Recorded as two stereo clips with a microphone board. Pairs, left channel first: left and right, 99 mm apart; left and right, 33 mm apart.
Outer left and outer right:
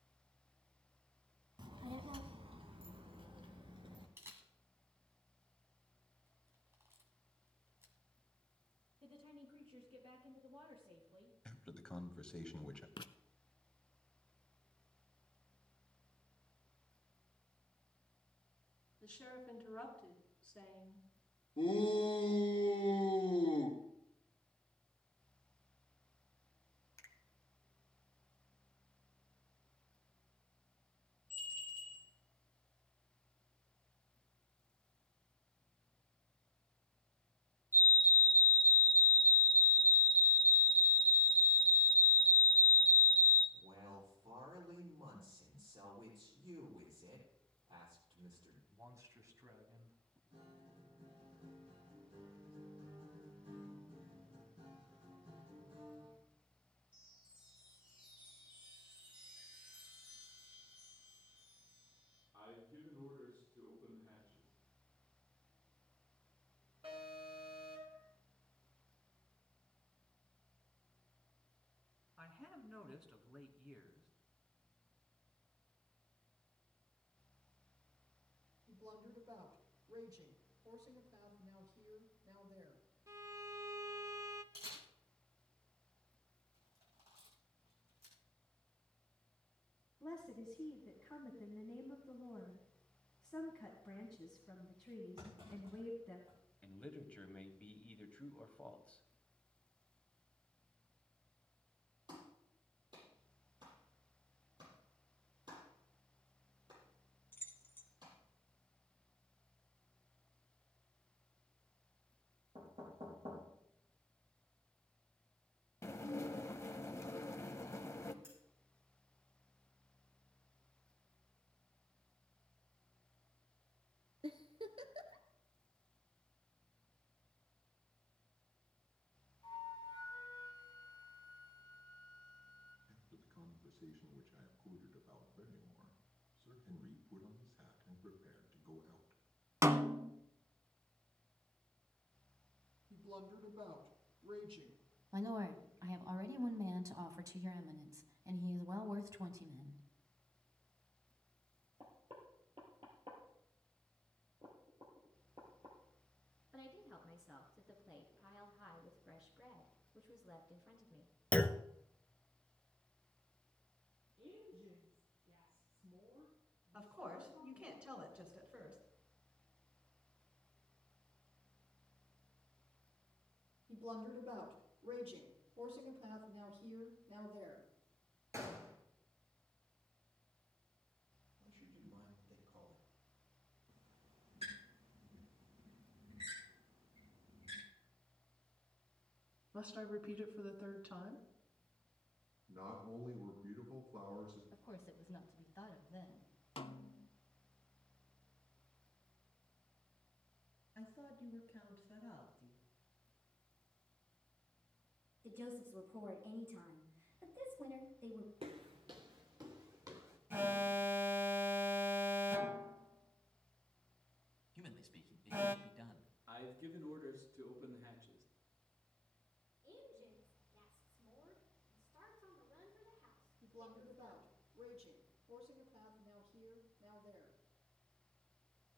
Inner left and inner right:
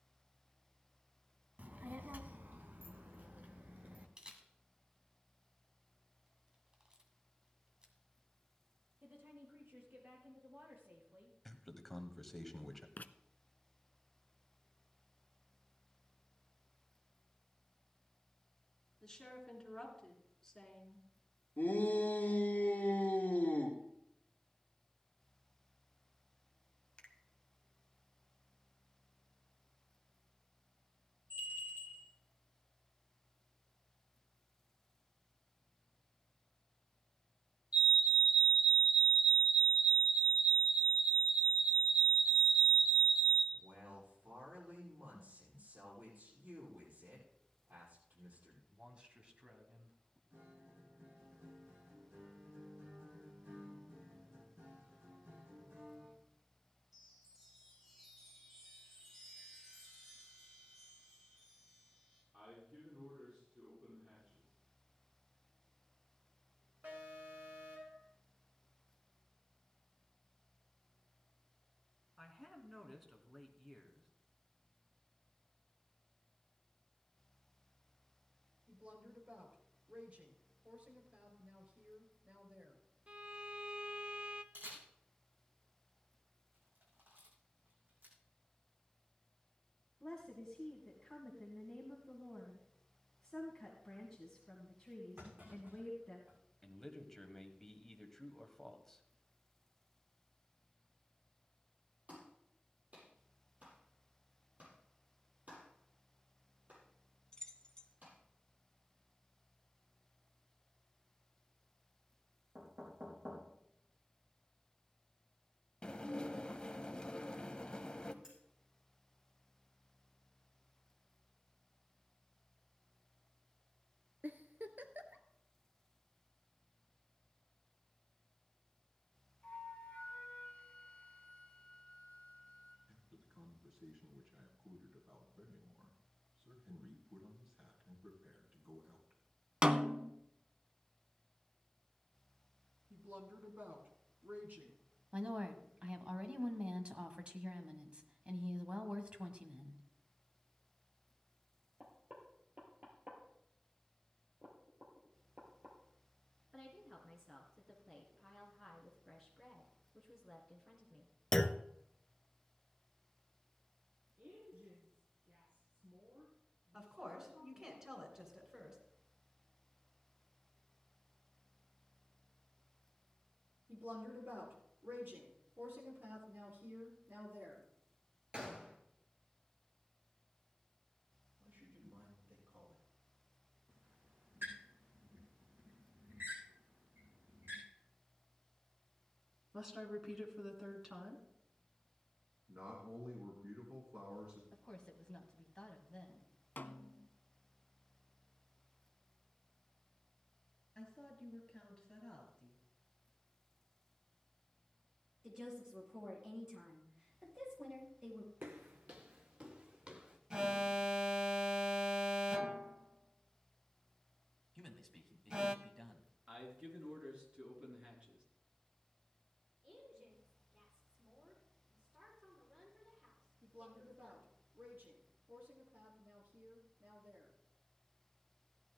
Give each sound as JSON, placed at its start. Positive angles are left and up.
{"t": 1.6, "sound": "a child speaking", "side_deg": -45, "distance_m": 0.8}
{"t": 4.2, "sound": "a camera shutter", "side_deg": -25, "distance_m": 1.6}
{"t": 9.0, "sound": "a woman speaking", "side_deg": -70, "distance_m": 5.0}
{"t": 11.4, "sound": "a man speaking", "side_deg": 10, "distance_m": 1.0}
{"t": 13.0, "sound": "writing", "side_deg": 50, "distance_m": 0.5}
{"t": 19.0, "sound": "a woman speaking", "side_deg": 10, "distance_m": 3.0}
{"t": 21.6, "sound": "a shout", "side_deg": 60, "distance_m": 2.0}
{"t": 27.0, "sound": "a finger snap", "side_deg": 30, "distance_m": 1.1}
{"t": 31.3, "sound": "a bell", "side_deg": -60, "distance_m": 6.0}
{"t": 37.7, "sound": "a fire alarm", "side_deg": -25, "distance_m": 2.0}
{"t": 43.5, "sound": "a man speaking", "side_deg": -60, "distance_m": 6.5}
{"t": 48.7, "sound": "a man speaking", "side_deg": -30, "distance_m": 1.7}
{"t": 50.3, "sound": "a guitar", "side_deg": -75, "distance_m": 8.5}
{"t": 56.9, "sound": "a chime", "side_deg": -15, "distance_m": 7.5}
{"t": 62.3, "sound": "a man speaking", "side_deg": -35, "distance_m": 7.5}
{"t": 66.8, "sound": "an alarm", "side_deg": -65, "distance_m": 4.5}
{"t": 72.2, "sound": "a man speaking", "side_deg": -5, "distance_m": 2.0}
{"t": 78.7, "sound": "a woman speaking", "side_deg": -40, "distance_m": 3.5}
{"t": 83.1, "sound": "a violin", "side_deg": -30, "distance_m": 0.7}
{"t": 84.5, "sound": "a camera shutter", "side_deg": -75, "distance_m": 5.5}
{"t": 90.0, "sound": "a woman speaking", "side_deg": 10, "distance_m": 2.5}
{"t": 95.2, "sound": "a clunk", "side_deg": -65, "distance_m": 7.0}
{"t": 96.6, "sound": "a man speaking", "side_deg": 10, "distance_m": 1.2}
{"t": 102.1, "sound": "a clap", "side_deg": -45, "distance_m": 7.5}
{"t": 107.3, "sound": "keys jangling", "side_deg": 20, "distance_m": 1.4}
{"t": 112.5, "sound": "knocking", "side_deg": -70, "distance_m": 4.5}
{"t": 115.8, "sound": "dishes clattering", "side_deg": 25, "distance_m": 0.8}
{"t": 118.2, "sound": "cutlery clinking", "side_deg": -20, "distance_m": 6.5}
{"t": 124.2, "sound": "a giggle", "side_deg": -65, "distance_m": 0.9}
{"t": 129.4, "sound": "a flute", "side_deg": 45, "distance_m": 2.0}
{"t": 132.9, "sound": "a man speaking", "side_deg": -35, "distance_m": 2.0}
{"t": 139.6, "sound": "a snare drum", "side_deg": -30, "distance_m": 0.7}
{"t": 142.9, "sound": "a woman speaking", "side_deg": -60, "distance_m": 2.5}
{"t": 145.1, "sound": "a woman speaking", "side_deg": -30, "distance_m": 1.2}
{"t": 151.8, "sound": "knocking", "side_deg": -55, "distance_m": 4.0}
{"t": 156.5, "sound": "a woman speaking", "side_deg": -10, "distance_m": 2.5}
{"t": 161.3, "sound": "a clunk", "side_deg": 15, "distance_m": 0.6}
{"t": 164.2, "sound": "a woman speaking", "side_deg": -65, "distance_m": 3.0}
{"t": 166.7, "sound": "a woman speaking", "side_deg": -20, "distance_m": 2.5}
{"t": 173.7, "sound": "a woman speaking", "side_deg": -75, "distance_m": 6.0}
{"t": 178.3, "sound": "a gunshot", "side_deg": -30, "distance_m": 2.5}
{"t": 181.4, "sound": "a man speaking", "side_deg": -70, "distance_m": 8.5}
{"t": 183.7, "sound": "a squeak", "side_deg": -80, "distance_m": 7.0}
{"t": 189.5, "sound": "a woman speaking", "side_deg": -15, "distance_m": 2.5}
{"t": 192.5, "sound": "a man speaking", "side_deg": -45, "distance_m": 2.5}
{"t": 194.5, "sound": "a woman speaking", "side_deg": 25, "distance_m": 1.3}
{"t": 196.6, "sound": "a snare drum", "side_deg": 60, "distance_m": 0.6}
{"t": 200.8, "sound": "a woman speaking", "side_deg": 15, "distance_m": 3.5}
{"t": 205.2, "sound": "a woman speaking", "side_deg": -25, "distance_m": 5.0}
{"t": 208.4, "sound": "footsteps", "side_deg": -60, "distance_m": 1.3}
{"t": 210.3, "sound": "an alarm", "side_deg": -20, "distance_m": 0.7}
{"t": 214.6, "sound": "a man speaking", "side_deg": 5, "distance_m": 1.7}
{"t": 216.3, "sound": "a man speaking", "side_deg": -30, "distance_m": 4.0}
{"t": 219.6, "sound": "a woman speaking", "side_deg": -30, "distance_m": 6.5}
{"t": 223.4, "sound": "a woman speaking", "side_deg": -80, "distance_m": 6.0}